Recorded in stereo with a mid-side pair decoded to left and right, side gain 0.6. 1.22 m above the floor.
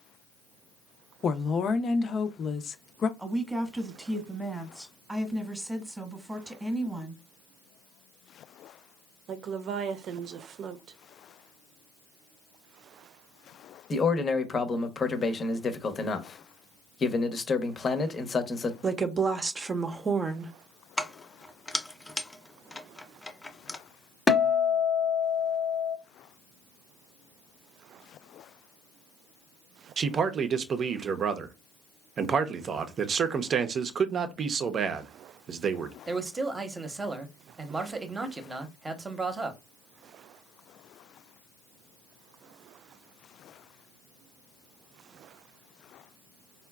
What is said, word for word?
Forlorn and hopeless. A week after the tea at the manse. I have never said so before to anyone. Like leviathans afloat. The ordinary problem of perturbation is difficult enough. Given a disturbing planet in such and such... Like a blast from a horn. She partly disbelieved her brother, and partly thought that circumstances could not be so bad as they were. There was still ice in the cellar, and Marfa Ignatyevna had some brought up.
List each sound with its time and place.
1.2 s a woman speaking: 40° left, 0.5 m
3.2 s a woman speaking: 10° right, 1.1 m
5.1 s a woman speaking: 10° right, 1.1 m
9.3 s a woman speaking: 55° right, 0.7 m
13.9 s a man speaking: 30° left, 0.7 m
18.8 s a woman speaking: 25° right, 0.7 m
21.0 s keys jangling: 10° left, 0.6 m
24.3 s a guitar: 10° left, 0.9 m
30.0 s a man speaking: 40° right, 0.6 m
36.1 s a man speaking: 25° right, 0.9 m